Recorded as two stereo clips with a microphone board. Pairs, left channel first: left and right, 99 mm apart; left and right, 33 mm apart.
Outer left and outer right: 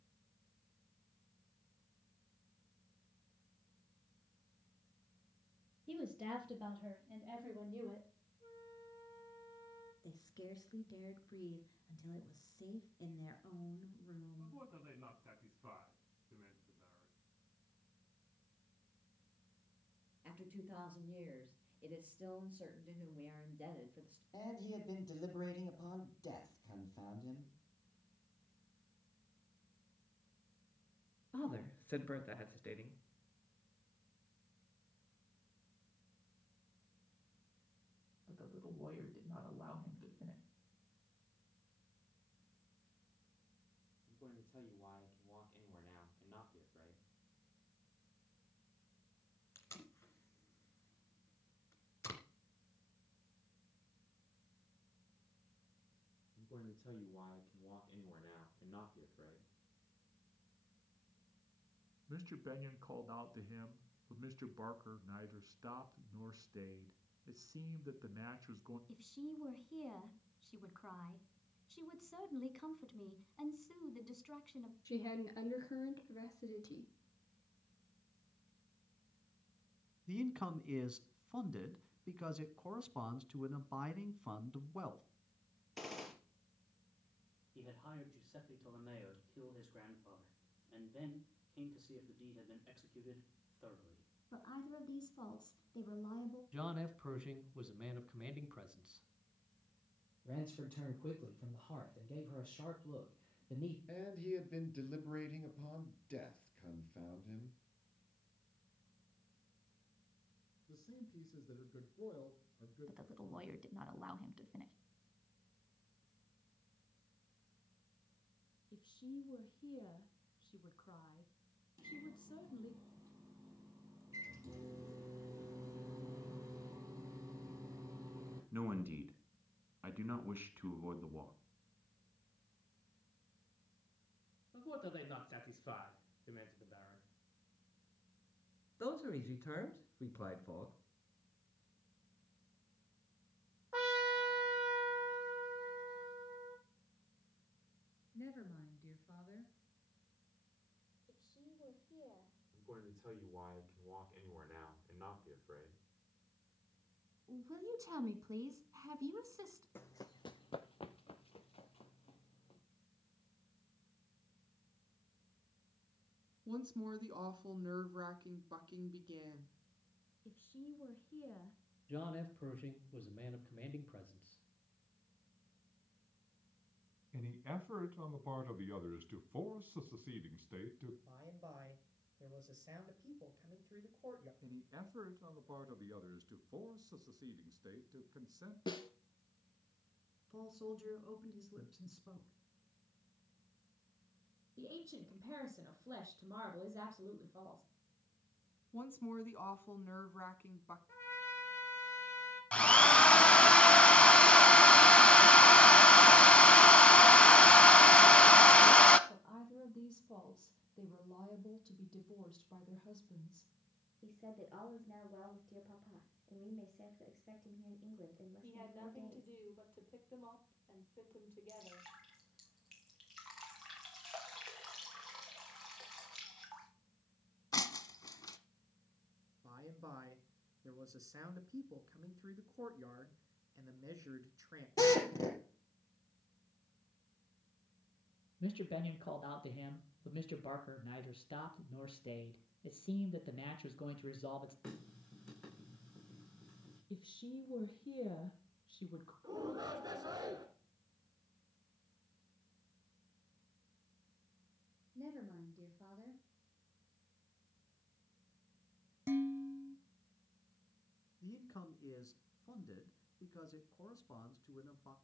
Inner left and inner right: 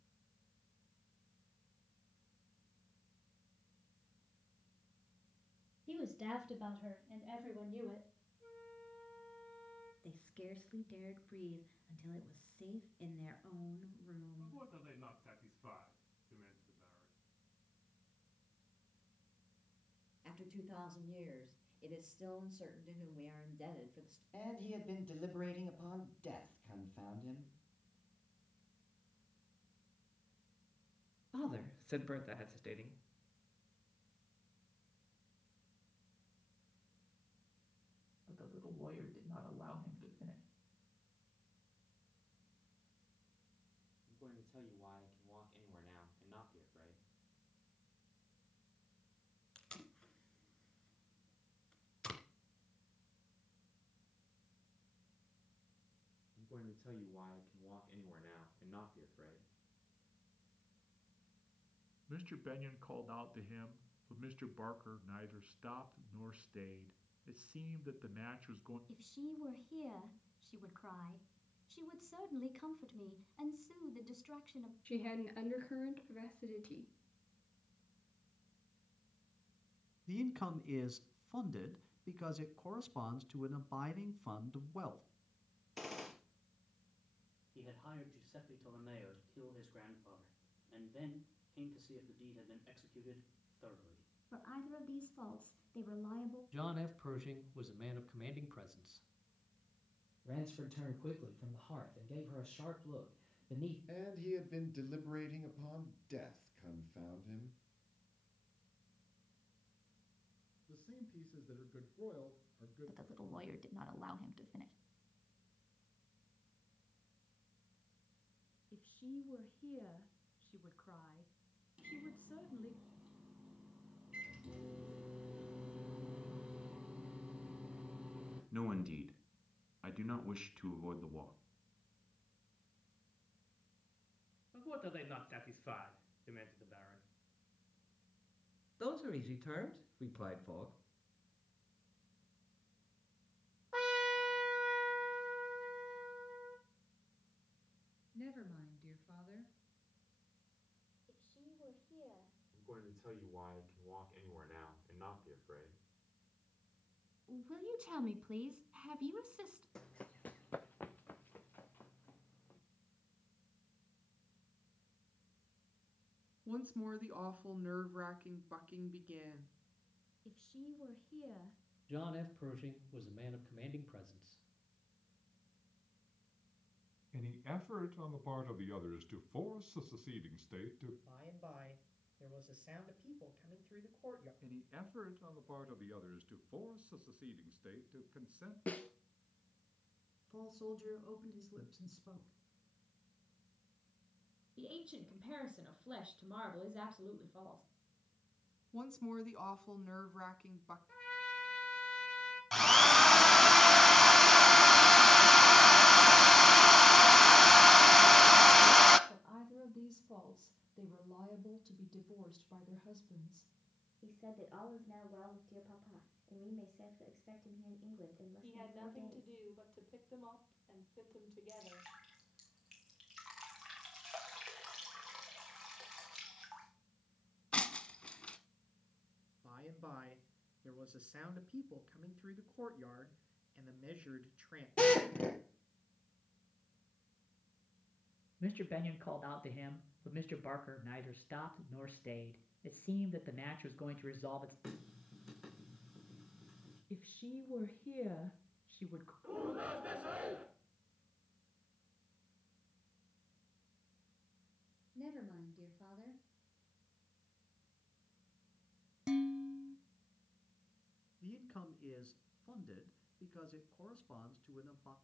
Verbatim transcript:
He was daft about her, and everyone knew it. They scarcely dared breathe until it was safe in their own room. But what are they not satisfied? Demanded the Baron. After two thousand years, it is still uncertain to whom we are indebted for the... And he had been deliberating upon death, confound him. Father, said Bertha, hesitating. But the little lawyer did not allow him to finish. I'm going to tell you why I can walk anywhere now and not be afraid. I'm going to tell you why I can walk anywhere now and not be afraid. Mister Benyon called out to him, but Mister Barker neither stopped nor stayed. It seemed that the match was going... If she were here, she would cry. She would certainly comfort me and soothe the distraction of... She had an undercurrent of acidity. The income is funded because it corresponds to an abiding fund of wealth. He had hired Giuseppe Tolomeo to kill his grandfather, and then came to see if the deed had been executed thoroughly. For either of these faults, they were liable. John F. Pershing was a man of commanding presence. Ransford turned quickly from the hearth and gave her a sharp look beneath. And he had been deliberating upon death, confound him. The same pieces that are good broiled are good... But the little lawyer did not allow him to finish. If she were here, she would cry. She would certainly... No, indeed. I do not wish to avoid the walk. Of what are they not satisfied? Demanded the Baron. Those are easy terms, replied Fogg. Never mind, dear father. If she were here... I'm going to tell you why I can walk anywhere now and not be afraid. Will you tell me, please, have you assisted... Once more the awful, nerve-wracking bucking began. If she were here... John F. Pershing was a man of commanding presence. Any effort on the part of the others to force the seceding state to... By and by, there was a sound of people coming through the courtyard. Any effort on the part of the others to force the seceding state to consent... Tall soldier opened his lips and spoke. The ancient comparison of flesh to marble is absolutely false. Once more the awful, nerve-wracking buck... These faults, they were liable to be divorced by their husbands. He said that all is now well with dear Papa, and we may safely expect him here in England in less than four days. He had nothing to do but to pick them up and fit them together. By and by, there was a sound of people coming through the courtyard and a measured tramp. Mister Benyon called out to him, but Mister Barker neither stopped nor stayed. It seemed that the match was going to resolve its... If she were here, she would... Never mind, dear father. The income is funded because it corresponds to an...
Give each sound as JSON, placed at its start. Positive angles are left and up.
{"t": 5.9, "sound": "a woman speaking", "side_deg": -10, "distance_m": 4.0}
{"t": 8.4, "sound": "a flute", "side_deg": 40, "distance_m": 2.5}
{"t": 10.0, "sound": "a woman speaking", "side_deg": 40, "distance_m": 2.5}
{"t": 14.4, "sound": "a man speaking", "side_deg": -15, "distance_m": 9.0}
{"t": 20.2, "sound": "a woman speaking", "side_deg": -15, "distance_m": 3.5}
{"t": 24.3, "sound": "a man speaking", "side_deg": 40, "distance_m": 5.0}
{"t": 31.3, "sound": "a woman speaking", "side_deg": 20, "distance_m": 2.5}
{"t": 38.3, "sound": "a woman speaking", "side_deg": 0, "distance_m": 7.5}
{"t": 44.1, "sound": "a man speaking", "side_deg": 15, "distance_m": 5.0}
{"t": 49.5, "sound": "tape being pulled", "side_deg": 30, "distance_m": 2.0}
{"t": 56.4, "sound": "a man speaking", "side_deg": 50, "distance_m": 2.5}
{"t": 62.1, "sound": "a man speaking", "side_deg": -40, "distance_m": 1.5}
{"t": 68.9, "sound": "a woman speaking", "side_deg": 0, "distance_m": 1.8}
{"t": 74.8, "sound": "a woman speaking", "side_deg": 40, "distance_m": 2.5}
{"t": 80.1, "sound": "a man speaking", "side_deg": -10, "distance_m": 1.1}
{"t": 85.8, "sound": "a gunshot", "side_deg": 0, "distance_m": 3.0}
{"t": 87.5, "sound": "a man speaking", "side_deg": -5, "distance_m": 7.0}
{"t": 94.3, "sound": "a woman speaking", "side_deg": 45, "distance_m": 2.0}
{"t": 96.5, "sound": "a man speaking", "side_deg": -10, "distance_m": 1.8}
{"t": 100.2, "sound": "a man speaking", "side_deg": 15, "distance_m": 3.5}
{"t": 103.9, "sound": "a man speaking", "side_deg": 10, "distance_m": 3.0}
{"t": 110.7, "sound": "a man speaking", "side_deg": 40, "distance_m": 2.5}
{"t": 112.9, "sound": "a woman speaking", "side_deg": -10, "distance_m": 1.0}
{"t": 118.7, "sound": "a woman speaking", "side_deg": 50, "distance_m": 2.0}
{"t": 121.8, "sound": "a microwave", "side_deg": -30, "distance_m": 4.5}
{"t": 128.5, "sound": "a man speaking", "side_deg": -20, "distance_m": 1.8}
{"t": 134.5, "sound": "a man speaking", "side_deg": 45, "distance_m": 3.0}
{"t": 138.8, "sound": "a man speaking", "side_deg": 25, "distance_m": 2.5}
{"t": 143.7, "sound": "a trumpet", "side_deg": -20, "distance_m": 5.5}
{"t": 148.1, "sound": "a woman speaking", "side_deg": 25, "distance_m": 3.5}
{"t": 151.1, "sound": "a woman speaking", "side_deg": 45, "distance_m": 4.5}
{"t": 152.5, "sound": "a man speaking", "side_deg": -10, "distance_m": 9.5}
{"t": 157.3, "sound": "a woman speaking", "side_deg": -35, "distance_m": 1.7}
{"t": 159.8, "sound": "running footsteps", "side_deg": 20, "distance_m": 0.5}
{"t": 166.5, "sound": "a woman speaking", "side_deg": -50, "distance_m": 1.6}
{"t": 170.2, "sound": "a woman speaking", "side_deg": 20, "distance_m": 1.8}
{"t": 171.9, "sound": "a man speaking", "side_deg": 15, "distance_m": 3.0}
{"t": 177.1, "sound": "a man speaking", "side_deg": -20, "distance_m": 1.3}
{"t": 181.1, "sound": "a man speaking", "side_deg": -30, "distance_m": 3.5}
{"t": 184.4, "sound": "a man speaking", "side_deg": -40, "distance_m": 1.5}
{"t": 188.7, "sound": "a snare drum", "side_deg": 50, "distance_m": 1.2}
{"t": 190.3, "sound": "a man speaking", "side_deg": -5, "distance_m": 2.0}
{"t": 194.6, "sound": "a woman speaking", "side_deg": -30, "distance_m": 5.0}
{"t": 198.7, "sound": "a woman speaking", "side_deg": 20, "distance_m": 1.3}
{"t": 200.9, "sound": "a trumpet", "side_deg": 25, "distance_m": 2.5}
{"t": 202.5, "sound": "a drill", "side_deg": 10, "distance_m": 0.7}
{"t": 209.1, "sound": "a woman speaking", "side_deg": 10, "distance_m": 5.0}
{"t": 214.0, "sound": "a woman speaking", "side_deg": 0, "distance_m": 3.5}
{"t": 218.4, "sound": "a woman speaking", "side_deg": 20, "distance_m": 5.0}
{"t": 221.5, "sound": "dripping", "side_deg": 0, "distance_m": 4.0}
{"t": 227.5, "sound": "breaking glass", "side_deg": 40, "distance_m": 0.8}
{"t": 229.4, "sound": "a man speaking", "side_deg": -35, "distance_m": 1.9}
{"t": 234.8, "sound": "a drill", "side_deg": 35, "distance_m": 3.5}
{"t": 238.4, "sound": "a man speaking", "side_deg": 65, "distance_m": 2.5}
{"t": 244.6, "sound": "a running tap", "side_deg": 10, "distance_m": 8.0}
{"t": 246.9, "sound": "a woman speaking", "side_deg": 55, "distance_m": 2.5}
{"t": 249.2, "sound": "a shout", "side_deg": -40, "distance_m": 2.5}
{"t": 254.9, "sound": "a woman speaking", "side_deg": -25, "distance_m": 6.0}
{"t": 259.1, "sound": "dishes clattering", "side_deg": -25, "distance_m": 0.7}
{"t": 261.2, "sound": "a man speaking", "side_deg": 35, "distance_m": 1.6}